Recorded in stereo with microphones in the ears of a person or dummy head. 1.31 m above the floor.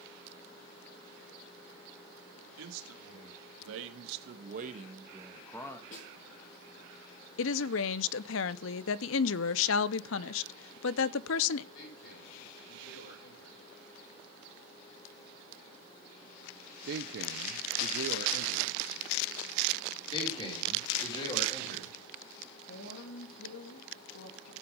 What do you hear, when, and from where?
2.6 s a man speaking: 85° right, 2.5 m; by 5.8 s 20° left (ahead or behind), 1.2 m
5.9 s a snare drum: 40° left (ahead or behind), 5.5 m
7.4 s a woman speaking: 65° left (ahead or behind), 0.6 m
11.7 s a man speaking: 75° left (ahead or behind), 5.5 m
16.9 s a man speaking: 55° right (ahead or behind), 0.6 m
20.1 s a man speaking: 25° left (ahead or behind), 4.5 m
22.7 s a woman speaking: 70° left (ahead or behind), 2 m